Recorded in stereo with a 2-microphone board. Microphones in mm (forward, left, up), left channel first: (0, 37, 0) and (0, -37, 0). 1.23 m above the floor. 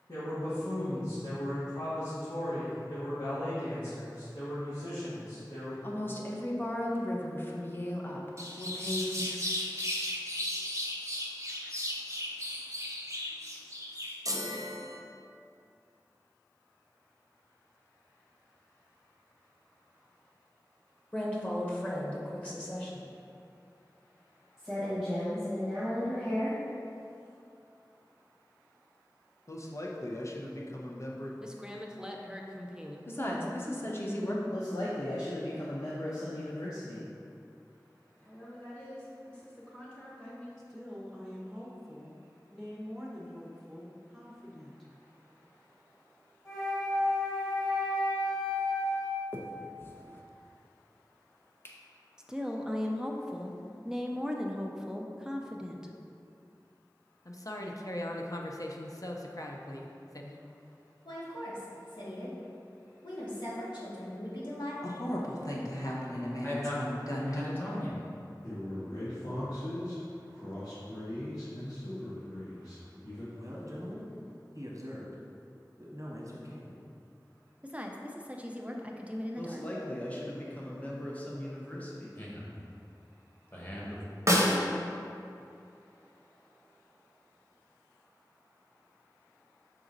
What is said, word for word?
There were buffoons, there were improvisatoria, there were ballet dancers, there were musicians, there were... Almost every bar on the river from Yale up will pay you. Friend followed friend in quick succession. Set in gems and enamel in her hair. Most likely, I should have become a member. Miss Grammont let her companion. Besides, this is such easy work. Most likely, I should have become a member of some university. I know what that is. This is the contract I made. Still, I am hopeful. Nay, more than hopeful, confident. Still, I am hopeful. Nay, more than hopeful, confident. I'm sorry to carry on the conversation so Socratically, said he. Why, of course, said Edith. We have separate children who would be delighted. A horrible thing to happen in a man's home done to Antonia. There were red foxes, crossbreeds, and silverbreeds. Even well, gentlemen, he observed, but no answer came. Besides, this is such easy work, I could do it in the dark. Most likely, I should have become a member of some university. Yeah. The hand of...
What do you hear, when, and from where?
0.1 s a man speaking: 70° left (ahead or behind), 1.6 m
5.8 s a woman speaking: 30° left (ahead or behind), 0.8 m
8.4 s a bird: 40° right (ahead or behind), 0.9 m
14.2 s a chime: 50° right (ahead or behind), 0.5 m
21.1 s a woman speaking: 15° left (ahead or behind), 0.9 m
24.6 s a woman speaking: centre (ahead or behind), 1.3 m
29.5 s a man speaking: 40° left (ahead or behind), 0.7 m
31.4 s a man speaking: 10° right (ahead or behind), 0.6 m
33.1 s a woman speaking: 35° left (ahead or behind), 0.8 m
34.5 s a man speaking: 50° left (ahead or behind), 0.7 m
38.2 s a woman speaking: 20° left (ahead or behind), 1.7 m
40.6 s a woman speaking: centre (ahead or behind), 1.0 m
46.5 s a flute: 50° left (ahead or behind), 2.0 m
49.3 s a finger snap: 30° left (ahead or behind), 0.6 m
52.2 s a woman speaking: 10° right (ahead or behind), 0.5 m
57.2 s a man speaking: 50° left (ahead or behind), 0.5 m
61.0 s a woman speaking: 80° left, 1.8 m
64.8 s a woman speaking: 50° left (ahead or behind), 1.0 m
66.4 s a man speaking: 30° left (ahead or behind), 1.3 m
68.4 s a man speaking: 60° left (ahead or behind), 1.6 m
73.3 s a man speaking: 45° right (ahead or behind), 0.9 m
77.6 s a woman speaking: 20° right (ahead or behind), 0.5 m
79.4 s a man speaking: 20° left (ahead or behind), 0.9 m
82.2 s a man speaking: 30° left (ahead or behind), 1.2 m
84.3 s a snare drum: 40° right (ahead or behind), 0.7 m